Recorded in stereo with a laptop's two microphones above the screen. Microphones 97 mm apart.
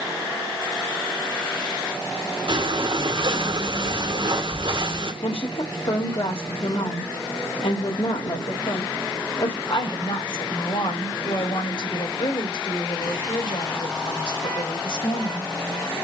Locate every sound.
2.5 s breathing: 60° right (ahead or behind), 1.5 m
5.2 s a woman speaking: 80° left, 3 m
9.7 s a woman speaking: 65° left (ahead or behind), 4 m